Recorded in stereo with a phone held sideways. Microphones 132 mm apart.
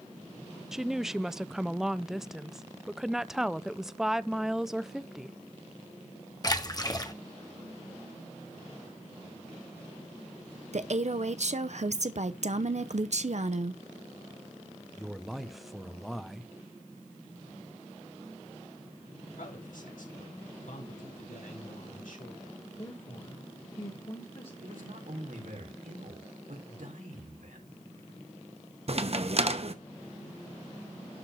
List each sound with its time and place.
0.7 s a woman speaking: 5° right (ahead or behind), 0.6 m
6.4 s a splash: 30° left (ahead or behind), 1.4 m
10.7 s a woman speaking: 60° right (ahead or behind), 0.6 m
15.0 s a man speaking: centre (ahead or behind), 1.1 m
19.4 s a man speaking: 80° left, 5 m
22.8 s a woman speaking: 40° left (ahead or behind), 2.0 m
24.6 s a man speaking: 80° right, 4 m
28.9 s a crack: 50° right (ahead or behind), 1.1 m